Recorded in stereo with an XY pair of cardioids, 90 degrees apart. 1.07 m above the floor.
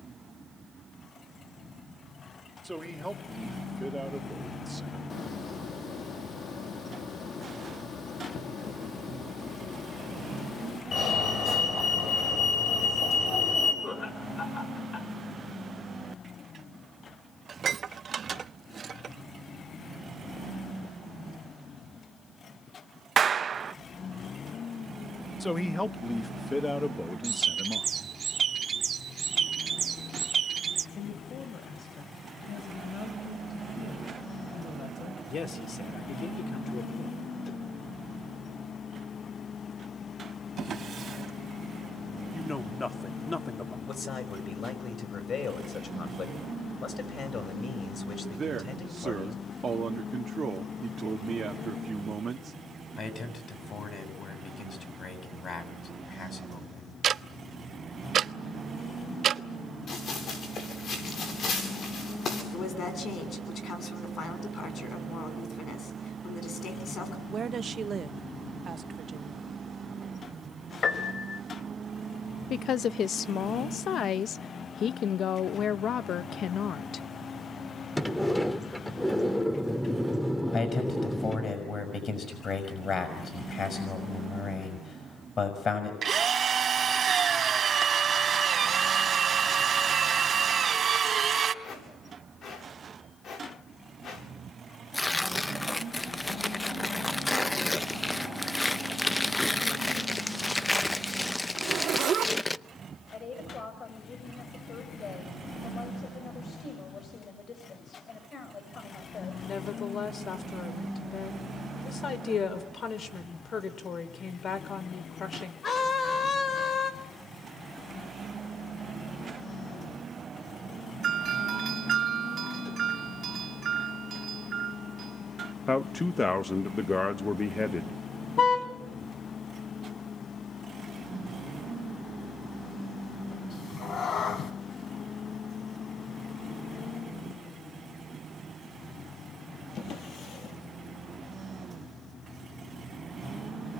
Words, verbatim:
So he helped me fit out a building set. So he helped Leaf fit out a boat and sent him off. Yes, he said, I could get you to come to a point. You know nothing, nothing about what side would be likely to prevail in such a conflict must depend on the means which the there, contending sir, parties... all under control, he told me after a few moments. I attempted to ford it where it begins to break in rapids and pass it over. That change, which comes from the final departure of moral youthfulness, from the distinct self... Where does she live? Asked Virginia. Because of his small size, he can go where Robber cannot. I attempted to ford it where it begins to break in rapids and passing over the moraine, but found it... Nevertheless, after I went to bed, this idea of punishment and purgatory came back on me, crushing. About two thousand of the guards were beheaded.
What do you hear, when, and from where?
2.6 s a man speaking: 10° right, 2.5 m
5.1 s a hiss: 60° left, 6 m
10.9 s a fire alarm: 65° left, 9 m
13.8 s laughter: 40° left, 5 m
17.5 s dishes clattering: 55° right, 0.7 m
23.2 s a clap: 50° right, 0.8 m
25.4 s a man speaking: 15° left, 1.2 m
27.2 s a bird: 55° right, 1.5 m
30.9 s a woman speaking: 60° left, 5.5 m
35.3 s a man speaking: 60° left, 4 m
40.6 s a drawer: 60° right, 2.5 m
42.3 s a man speaking: 25° left, 1.9 m
43.9 s a man speaking: 55° left, 6 m
48.3 s a man speaking: 50° right, 1.7 m
53.0 s a man speaking: 55° left, 6 m
57.0 s ticking: 65° right, 0.8 m
59.9 s running footsteps: 65° left, 9.5 m
62.5 s a woman speaking: 65° left, 10 m
67.3 s a woman speaking: 55° right, 0.8 m
70.8 s a piano: 55° left, 5.5 m
72.5 s a woman speaking: 65° left, 0.7 m
78.0 s a sliding door: 5° left, 1.5 m
80.5 s a man speaking: 50° left, 5.5 m
86.0 s a drill: 55° right, 3 m
91.6 s footsteps: 60° left, 8 m
94.9 s tearing paper: 15° left, 0.7 m
101.6 s a zipper: 70° right, 3 m
103.1 s a woman speaking: 55° left, 6.5 m
109.5 s a woman speaking: 55° left, 4 m
115.6 s a scream: 45° left, 4 m
121.0 s a doorbell: 60° right, 3 m
125.7 s a man speaking: 30° left, 1.0 m
128.4 s a car horn: 60° left, 4 m
133.5 s a cat meowing: 65° left, 3.5 m
139.8 s a drawer: 65° left, 8.5 m